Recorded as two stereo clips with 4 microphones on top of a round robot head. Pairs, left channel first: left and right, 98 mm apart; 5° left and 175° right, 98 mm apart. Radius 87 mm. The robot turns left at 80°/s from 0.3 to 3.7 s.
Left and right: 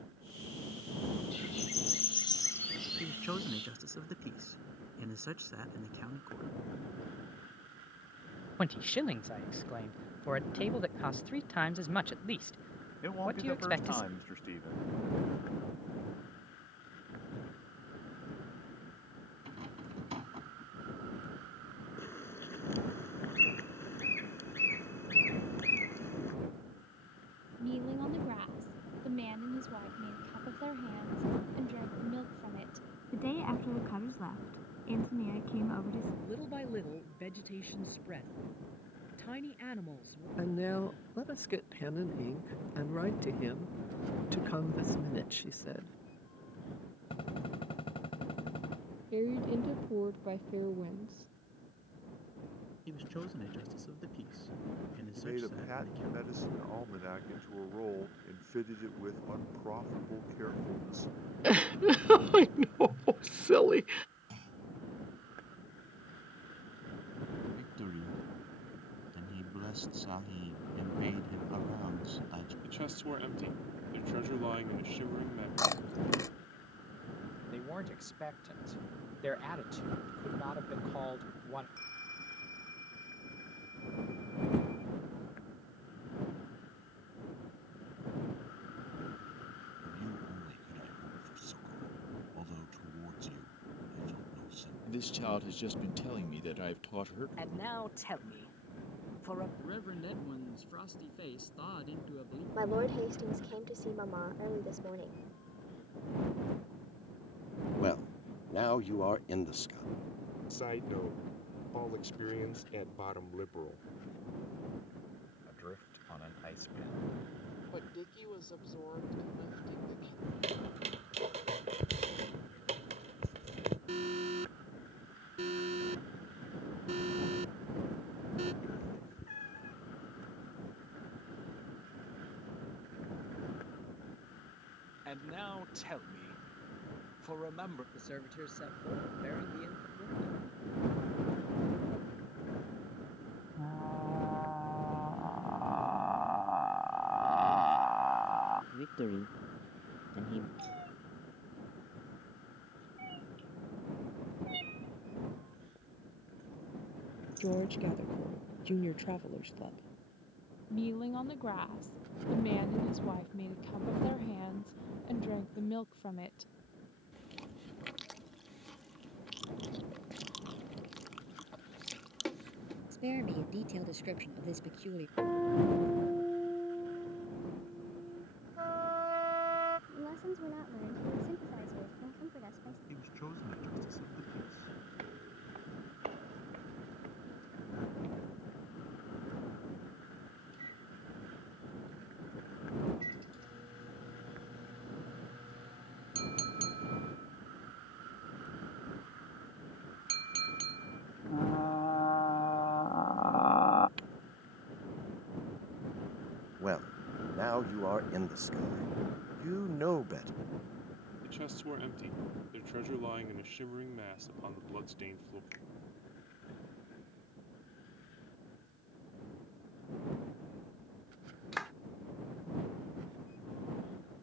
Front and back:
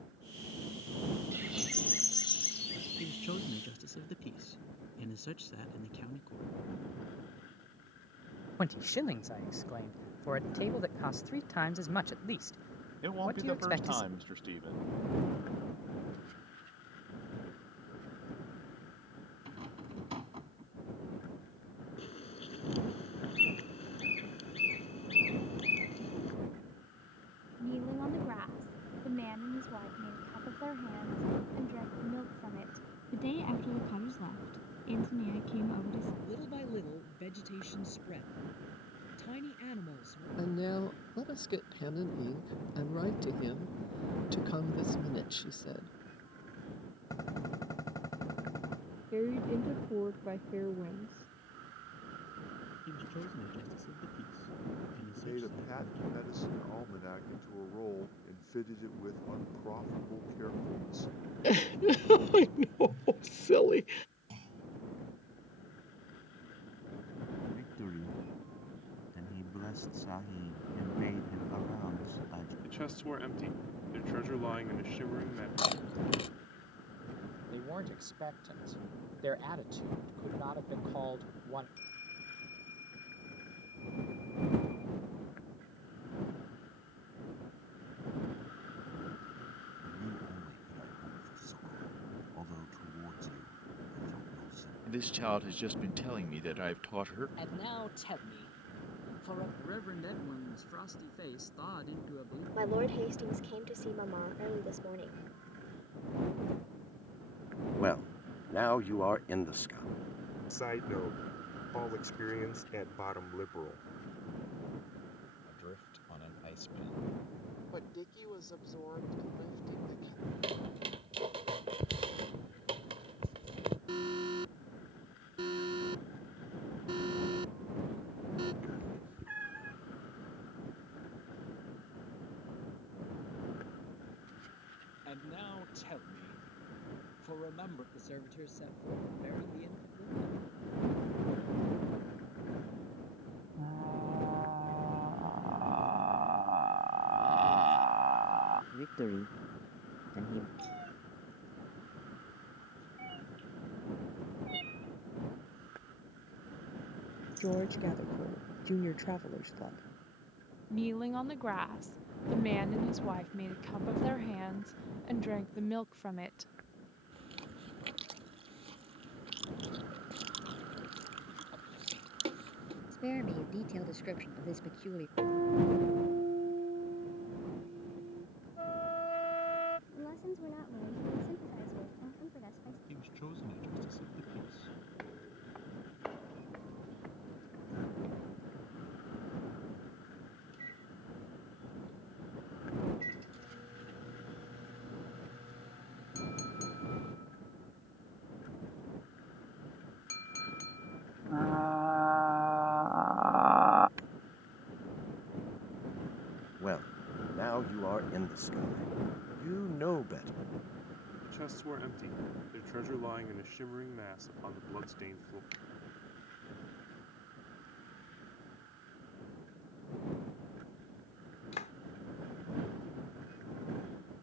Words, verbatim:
He was chosen a justice of the peace, and as such sat in the county court. Twenty shillings, I exclaimed, for a table that costs three times as much at least. It won't what be do you the expect first time, Mister Stephen. Kneeling on the grass, the man and his wife made a cup of their hands and drank the milk from it. The day after the Cutters left, Antonia came over to see. Little by little, vegetation spread. Tiny animals were... And now, let us get pen and ink and write to him to come this minute, she said. Carried into port by fair winds. He was chosen a justice of the peace, and as such made a patent medicine almanac into a roll and fitted it with unprofitable carefulness. I know, silly. Victory. And he blessed Sahib and paid him around Sahib. The chests were empty, their treasure lying in a shimmering meadow. They weren't expectant. Their attitude could not have been called one. This child has just been telling me that I've taught her. And now tell me, for a... Reverend Edwin's frosty face thawed into a bleak... My Lord Hastings came to see Mamma early this morning. Well, now you are in the sky. Side note, all experience at bottom liberal. Adrift on an ice pan. But Dickie was absorbed in lifting the... And now tell me, for remember... The servitors set forth, bearing the infant with them. Victory. And he... George Gathercole, Junior Travelers Club. Kneeling on the grass, the man and his wife made a cup of their hands and drank the milk from it. Spare me a detailed description of this peculiar... Lessons were not learned, he would sympathize with and comfort us by... He was chosen a justice of the peace. You are in the sky. You know better. The chests were empty, their treasure lying in a shimmering mass upon the blood-stained floor.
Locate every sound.
1.3 s a bird: 125° left; by 3.7 s 65° right
3.0 s a man speaking: 30° left; by 6.5 s 25° right
8.6 s a man speaking: 25° left
13.0 s a man speaking: 155° left
19.4 s a rattle: 130° right
22.0 s a bird: 25° left
27.6 s a woman speaking: 105° right
33.1 s a woman speaking: 20° left
36.2 s a woman speaking: 15° left
40.4 s a woman speaking: 25° left
47.1 s a gunshot: 60° left
49.1 s a woman speaking: 105° right
52.9 s a man speaking: straight ahead
55.2 s a man speaking: 35° right
61.4 s a giggle: 15° right
64.3 s a clunk: 130° right
67.5 s a man speaking: 65° right
72.6 s a man speaking: 75° right
75.6 s chewing: 35° left
77.5 s a man speaking: 175° left
81.8 s a bell: 30° left
89.8 s a man speaking: 105° right
94.9 s a man speaking: 110° left
97.4 s a man speaking: 25° left
99.6 s a man speaking: 60° left
102.5 s a woman speaking: 145° right
107.8 s a man speaking: 75° left
110.5 s a man speaking: 70° left
115.5 s a man speaking: 20° left
117.7 s a woman speaking: 55° left
120.2 s a squeak: 125° right
123.9 s an alarm: 120° right
128.6 s a cat meowing: 115° left
135.1 s a man speaking: 5° right
137.9 s a man speaking: 10° left
143.6 s frying: straight behind
148.7 s a man speaking: 65° left
150.6 s a cat meowing: 135° right
157.4 s a woman speaking: 60° left
160.7 s a woman speaking: 95° left
167.1 s chewing: straight behind
172.9 s a woman speaking: 80° right
175.2 s a guitar: 175° left
178.6 s a trumpet: 45° right
179.9 s a woman speaking: 45° right
182.9 s a man speaking: 30° left
185.0 s footsteps: 85° right; by 188.7 s 80° right
190.5 s a microwave: 135° right
196.2 s a clink: 65° right
201.3 s frying: 110° left
204.0 s tapping: 110° right
206.6 s a man speaking: 45° right
211.2 s a man speaking: 110° right
215.5 s a finger snap: 155° left
221.5 s a clap: straight ahead